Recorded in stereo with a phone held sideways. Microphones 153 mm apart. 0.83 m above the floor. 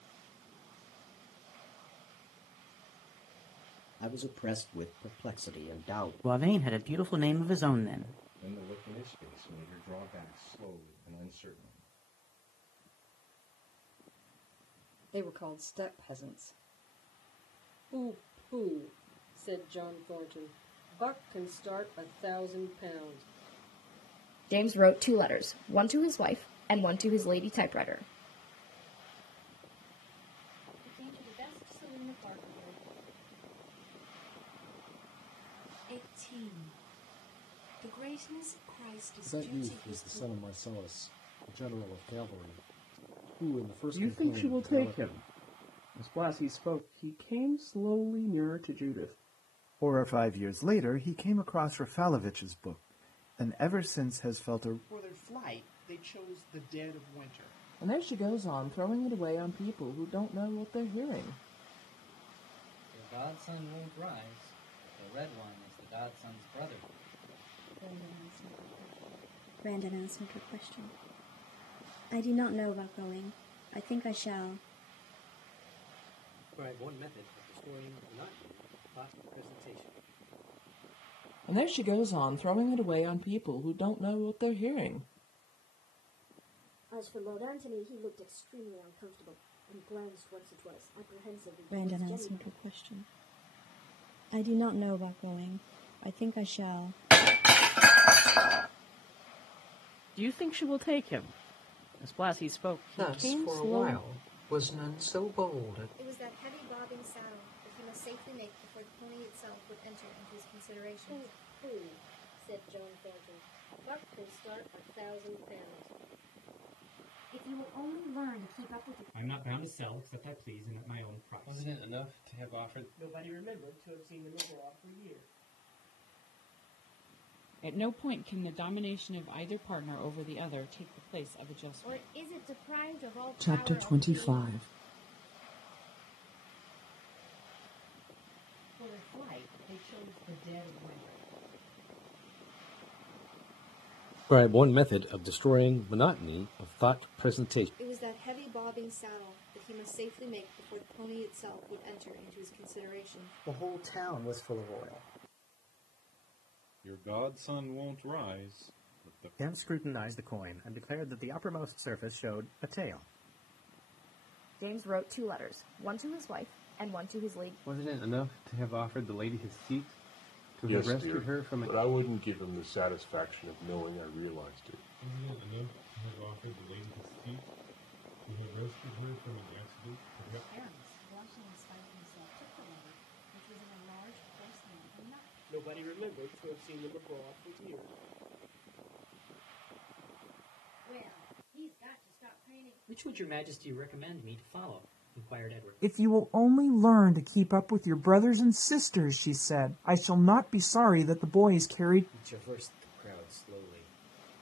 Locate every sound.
4.0 s a man speaking: 65° left (ahead or behind), 1.7 m; by 6.1 s 20° left (ahead or behind), 1.8 m
6.2 s a man speaking: 10° right (ahead or behind), 0.9 m
8.4 s a man speaking: 80° right, 4.5 m
15.1 s a woman speaking: 40° right (ahead or behind), 2.0 m
17.9 s a woman speaking: 35° right (ahead or behind), 1.7 m
24.5 s a woman speaking: 70° left (ahead or behind), 1.0 m
30.9 s a woman speaking: 75° right (ahead or behind), 5 m
35.9 s a woman speaking: 55° right (ahead or behind), 3 m
39.3 s a man speaking: 30° left (ahead or behind), 1.3 m
43.9 s a woman speaking: 25° right (ahead or behind), 1.1 m
49.8 s a man speaking: 15° left (ahead or behind), 0.9 m
54.9 s a woman speaking: 70° left (ahead or behind), 1.9 m
57.8 s a woman speaking: 30° left (ahead or behind), 0.9 m
62.9 s a man speaking: 85° right, 4 m
67.8 s a woman speaking: 75° right (ahead or behind), 4.5 m
69.6 s a woman speaking: 75° left (ahead or behind), 1.5 m
76.6 s a man speaking: 60° right (ahead or behind), 2.5 m
81.5 s a woman speaking: 45° left (ahead or behind), 1.2 m
86.9 s a woman speaking: 35° right (ahead or behind), 2.5 m
91.7 s a woman speaking: 45° right (ahead or behind), 0.7 m
97.1 s breaking glass: 10° right (ahead or behind), 1.2 m
100.2 s a woman speaking: 10° left (ahead or behind), 0.6 m
103.0 s a woman speaking: 10° right (ahead or behind), 2.5 m
106.0 s a woman speaking: 85° right, 3 m
111.1 s a woman speaking: 55° right (ahead or behind), 3 m
117.3 s a woman speaking: 80° right, 6.5 m
119.1 s a man speaking: 65° right (ahead or behind), 6.5 m
121.5 s a man speaking: 65° right (ahead or behind), 5.5 m
123.0 s a man speaking: 80° right, 4.5 m
124.4 s a man speaking: 55° right (ahead or behind), 1.7 m
127.6 s a woman speaking: 50° left (ahead or behind), 0.9 m
131.8 s a woman speaking: 55° left (ahead or behind), 1.3 m
133.4 s a woman speaking: 25° right (ahead or behind), 0.7 m
138.8 s a woman speaking: 85° right, 4 m
144.3 s a man speaking: 35° left (ahead or behind), 0.6 m
147.8 s a woman speaking: 55° right (ahead or behind), 2 m
153.5 s a man speaking: 20° left (ahead or behind), 1.8 m
156.8 s a man speaking: 65° right (ahead or behind), 1.4 m
159.4 s a man speaking: 15° right (ahead or behind), 0.9 m
164.6 s a woman speaking: 15° right (ahead or behind), 0.9 m
167.7 s a man speaking: 5° left (ahead or behind), 1.3 m
170.7 s a man speaking: 35° left (ahead or behind), 2.5 m
175.0 s a man speaking: 60° right (ahead or behind), 5 m
180.5 s a woman speaking: 75° right (ahead or behind), 6 m
185.5 s a man speaking: 50° right (ahead or behind), 2.5 m
190.8 s a woman speaking: 70° right (ahead or behind), 4.5 m
192.9 s a man speaking: 70° right (ahead or behind), 3.5 m
195.8 s a woman speaking: 20° right (ahead or behind), 0.6 m
202.1 s a man speaking: 75° right (ahead or behind), 3 m